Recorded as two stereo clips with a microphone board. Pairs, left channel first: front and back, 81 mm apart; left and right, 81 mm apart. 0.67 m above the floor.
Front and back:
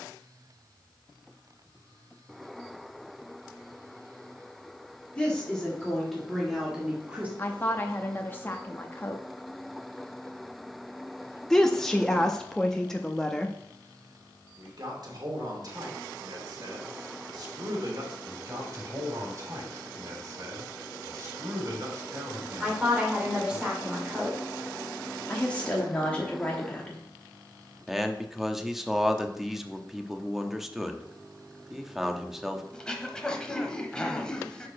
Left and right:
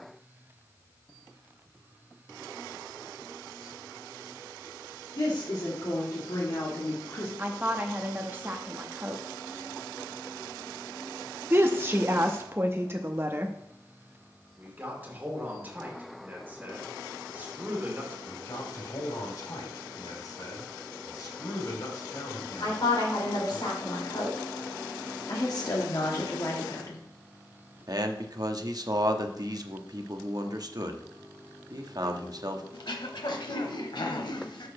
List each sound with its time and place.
5.2 s a woman speaking: 75° left, 2.0 m; by 7.3 s 125° left, 1.3 m
7.4 s a woman speaking: 45° right, 0.6 m
11.5 s a woman speaking: 75° right, 0.6 m
14.6 s a man speaking: 155° right, 2.5 m
18.2 s a man speaking: 130° left, 3 m
22.6 s a woman speaking: 100° left, 3 m
25.3 s a woman speaking: 70° left, 1.2 m
27.9 s a man speaking: 95° right, 0.8 m
32.7 s throat clearing: 80° left, 0.9 m